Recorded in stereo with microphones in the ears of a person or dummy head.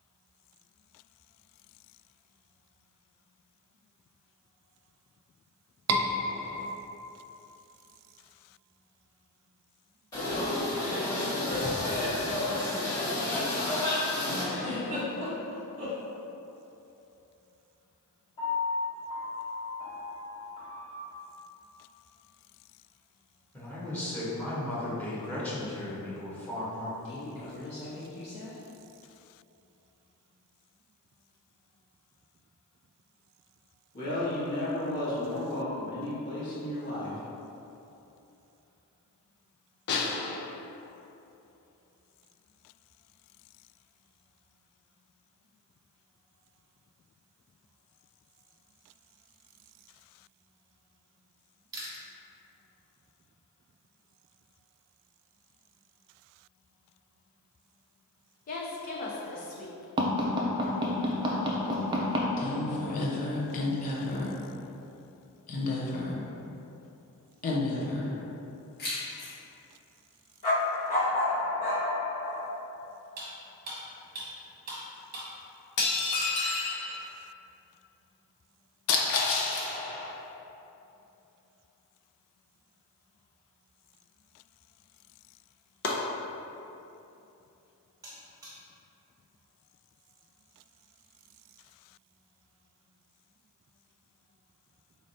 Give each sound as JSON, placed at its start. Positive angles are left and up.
{"t": 5.9, "sound": "a scream", "side_deg": -75, "distance_m": 0.7}
{"t": 10.1, "sound": "frying", "side_deg": 20, "distance_m": 1.7}
{"t": 14.6, "sound": "a giggle", "side_deg": -35, "distance_m": 1.0}
{"t": 18.4, "sound": "a piano", "side_deg": 30, "distance_m": 1.9}
{"t": 23.5, "sound": "a man speaking", "side_deg": 5, "distance_m": 1.2}
{"t": 27.0, "sound": "a woman speaking", "side_deg": 35, "distance_m": 0.8}
{"t": 33.9, "sound": "a man speaking", "side_deg": 50, "distance_m": 1.9}
{"t": 39.9, "sound": "a snare drum", "side_deg": 55, "distance_m": 0.6}
{"t": 51.7, "sound": "chewing", "side_deg": -20, "distance_m": 1.1}
{"t": 58.5, "sound": "a woman speaking", "side_deg": 40, "distance_m": 0.6}
{"t": 60.0, "sound": "tapping", "side_deg": -20, "distance_m": 0.6}
{"t": 62.4, "sound": "a woman speaking", "side_deg": 45, "distance_m": 0.8}
{"t": 68.8, "sound": "keys jangling", "side_deg": 45, "distance_m": 1.1}
{"t": 70.4, "sound": "a dog barking", "side_deg": 45, "distance_m": 1.4}
{"t": 73.2, "sound": "cutlery clinking", "side_deg": -45, "distance_m": 0.9}
{"t": 75.8, "sound": "dishes clattering", "side_deg": 50, "distance_m": 0.7}
{"t": 78.9, "sound": "a splash", "side_deg": 70, "distance_m": 0.8}
{"t": 85.8, "sound": "chopping", "side_deg": 55, "distance_m": 0.6}
{"t": 88.0, "sound": "a buzzer", "side_deg": -15, "distance_m": 0.8}